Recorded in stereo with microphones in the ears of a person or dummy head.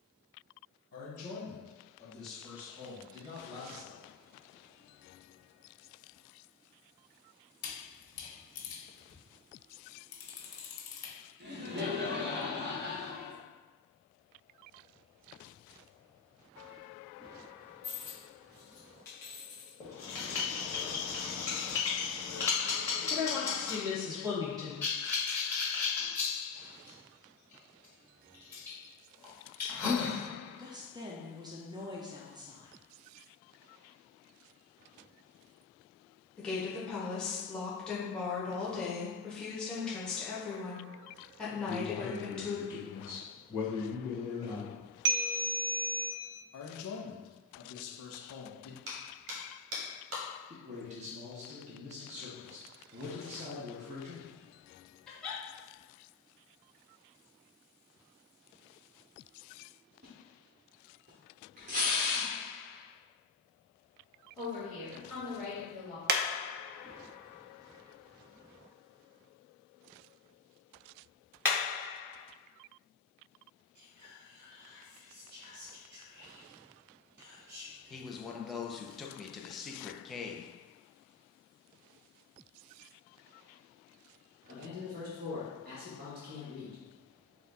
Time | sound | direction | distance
0.9 | a man speaking | 45° left (ahead or behind) | 1.4 m
7.6 | a camera shutter | 75° left (ahead or behind) | 1.5 m
11.4 | laughter | 50° right (ahead or behind) | 1.0 m
17.8 | a dropped coin | 10° left (ahead or behind) | 0.7 m
19.8 | writing | 15° left (ahead or behind) | 1.4 m
23.1 | a woman speaking | 15° right (ahead or behind) | 1.8 m
24.8 | breathing | 10° left (ahead or behind) | 1.5 m
30.6 | a woman speaking | 15° right (ahead or behind) | 0.5 m
36.4 | a woman speaking | 10° left (ahead or behind) | 1.1 m
41.7 | a man speaking | 25° left (ahead or behind) | 1.8 m
45.0 | a bell | 55° right (ahead or behind) | 0.6 m
46.5 | a man speaking | 80° left | 0.8 m
48.9 | a clap | 65° right (ahead or behind) | 1.2 m
50.5 | a man speaking | 30° right (ahead or behind) | 0.9 m
55.1 | a giggle | 10° left (ahead or behind) | 1.1 m
60.0 | a splash | 30° right (ahead or behind) | 0.8 m
64.4 | a woman speaking | centre (ahead or behind) | 2.0 m
66.1 | hammering | 45° right (ahead or behind) | 0.6 m
71.5 | hammering | 5° right (ahead or behind) | 1.9 m
73.8 | whispering | 50° right (ahead or behind) | 1.8 m
77.9 | a man speaking | centre (ahead or behind) | 0.5 m
84.5 | a man speaking | 45° right (ahead or behind) | 1.6 m